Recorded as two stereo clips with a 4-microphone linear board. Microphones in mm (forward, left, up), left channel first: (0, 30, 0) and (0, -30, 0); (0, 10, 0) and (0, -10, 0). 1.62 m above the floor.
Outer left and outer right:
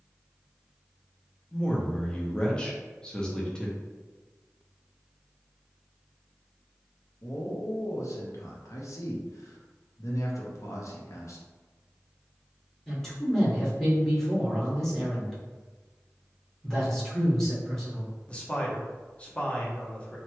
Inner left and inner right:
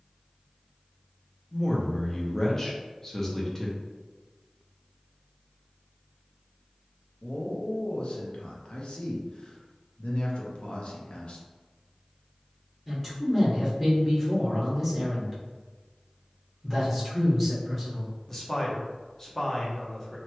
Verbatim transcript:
"Mortimer, you wretch," says Leaf Tip. "Oh," said Tot, "I see." Then after a pause he asked, "And two men have been before on this errand?" "That is true," said Perceval. The Spider, spying on the three.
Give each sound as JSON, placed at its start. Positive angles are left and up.
{"t": 1.5, "sound": "a man speaking", "side_deg": 15, "distance_m": 0.8}
{"t": 7.2, "sound": "a man speaking", "side_deg": 60, "distance_m": 0.7}
{"t": 12.9, "sound": "a man speaking", "side_deg": 5, "distance_m": 1.1}
{"t": 18.3, "sound": "a man speaking", "side_deg": 20, "distance_m": 0.8}